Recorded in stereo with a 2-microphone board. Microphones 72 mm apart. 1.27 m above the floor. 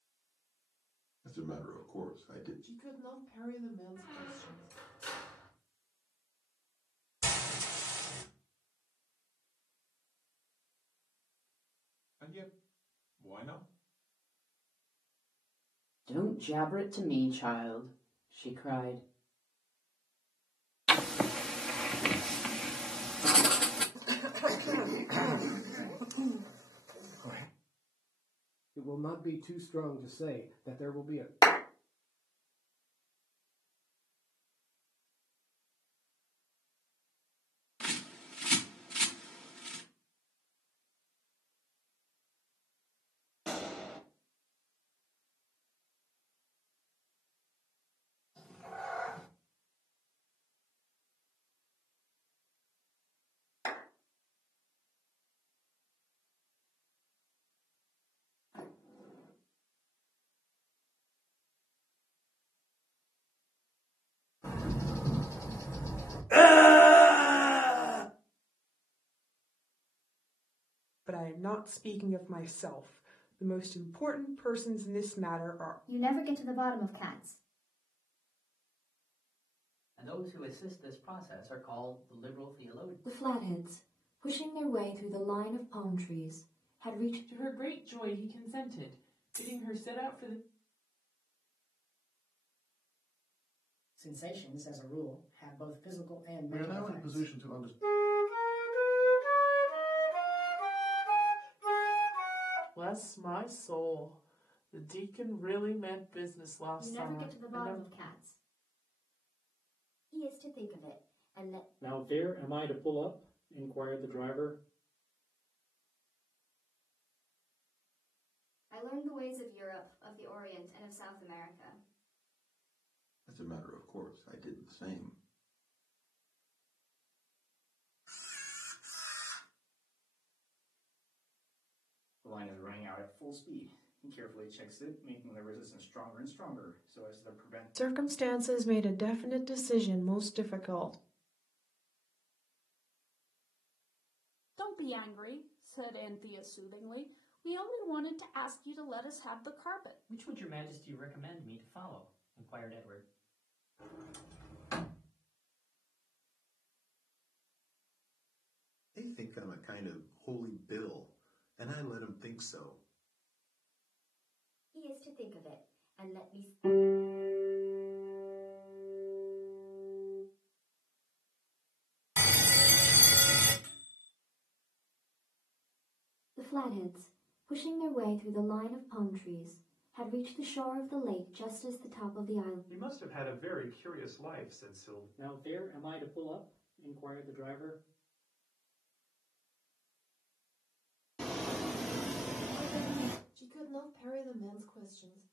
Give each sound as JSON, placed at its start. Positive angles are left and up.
{"t": 1.2, "sound": "a man speaking", "side_deg": 90, "distance_m": 3.0}
{"t": 2.6, "sound": "a woman speaking", "side_deg": 50, "distance_m": 2.5}
{"t": 4.0, "sound": "a squeak", "side_deg": 25, "distance_m": 2.0}
{"t": 7.2, "sound": "frying", "side_deg": 50, "distance_m": 2.0}
{"t": 12.2, "sound": "a man speaking", "side_deg": 45, "distance_m": 2.5}
{"t": 16.1, "sound": "a woman speaking", "side_deg": 70, "distance_m": 1.9}
{"t": 20.9, "sound": "writing", "side_deg": 10, "distance_m": 0.6}
{"t": 23.9, "sound": "throat clearing", "side_deg": -60, "distance_m": 0.5}
{"t": 28.8, "sound": "a man speaking", "side_deg": 60, "distance_m": 0.6}
{"t": 31.4, "sound": "a clap", "side_deg": 70, "distance_m": 1.2}
{"t": 37.8, "sound": "a bird", "side_deg": 10, "distance_m": 0.8}
{"t": 43.5, "sound": "a gunshot", "side_deg": 5, "distance_m": 0.9}
{"t": 48.4, "sound": "a cat meowing", "side_deg": 15, "distance_m": 0.6}
{"t": 53.6, "sound": "a clap", "side_deg": 45, "distance_m": 2.5}
{"t": 58.5, "sound": "a sliding door", "side_deg": 80, "distance_m": 3.5}
{"t": 64.4, "sound": "a bird", "side_deg": 45, "distance_m": 1.4}
{"t": 66.3, "sound": "a shout", "side_deg": 25, "distance_m": 0.8}
{"t": 71.1, "sound": "a woman speaking", "side_deg": 20, "distance_m": 0.8}
{"t": 75.9, "sound": "a woman speaking", "side_deg": 50, "distance_m": 1.1}
{"t": 80.0, "sound": "a man speaking", "side_deg": 70, "distance_m": 2.5}
{"t": 83.0, "sound": "a woman speaking", "side_deg": 55, "distance_m": 1.8}
{"t": 87.3, "sound": "a woman speaking", "side_deg": 80, "distance_m": 3.5}
{"t": 89.3, "sound": "a dropped coin", "side_deg": 40, "distance_m": 1.2}
{"t": 94.0, "sound": "a man speaking", "side_deg": 55, "distance_m": 1.8}
{"t": 96.5, "sound": "a man speaking", "side_deg": 30, "distance_m": 1.5}
{"t": 97.8, "sound": "a flute", "side_deg": 80, "distance_m": 3.0}
{"t": 102.8, "sound": "a woman speaking", "side_deg": 35, "distance_m": 1.4}
{"t": 106.8, "sound": "a woman speaking", "side_deg": 85, "distance_m": 3.5}
{"t": 110.1, "sound": "a woman speaking", "side_deg": 55, "distance_m": 1.3}
{"t": 111.8, "sound": "a man speaking", "side_deg": 75, "distance_m": 2.5}
{"t": 118.7, "sound": "a woman speaking", "side_deg": 45, "distance_m": 3.0}
{"t": 123.3, "sound": "a man speaking", "side_deg": 80, "distance_m": 1.5}
{"t": 128.1, "sound": "a camera shutter", "side_deg": 40, "distance_m": 0.7}
{"t": 132.2, "sound": "a man speaking", "side_deg": 85, "distance_m": 2.5}
{"t": 137.8, "sound": "a woman speaking", "side_deg": 0, "distance_m": 0.6}
{"t": 144.6, "sound": "a woman speaking", "side_deg": 80, "distance_m": 0.6}
{"t": 150.1, "sound": "a man speaking", "side_deg": 35, "distance_m": 2.5}
{"t": 153.8, "sound": "a sliding door", "side_deg": 55, "distance_m": 1.9}
{"t": 159.0, "sound": "a man speaking", "side_deg": 45, "distance_m": 1.0}
{"t": 164.7, "sound": "a woman speaking", "side_deg": 25, "distance_m": 2.0}
{"t": 166.6, "sound": "a piano", "side_deg": 25, "distance_m": 1.9}
{"t": 172.2, "sound": "a bell", "side_deg": -30, "distance_m": 1.3}
{"t": 173.6, "sound": "a microwave", "side_deg": 35, "distance_m": 1.0}
{"t": 176.4, "sound": "a woman speaking", "side_deg": 80, "distance_m": 3.0}
{"t": 182.7, "sound": "a man speaking", "side_deg": 55, "distance_m": 1.9}
{"t": 185.2, "sound": "a man speaking", "side_deg": 75, "distance_m": 2.0}
{"t": 191.2, "sound": "footsteps", "side_deg": 10, "distance_m": 1.4}
{"t": 193.4, "sound": "a woman speaking", "side_deg": 70, "distance_m": 1.8}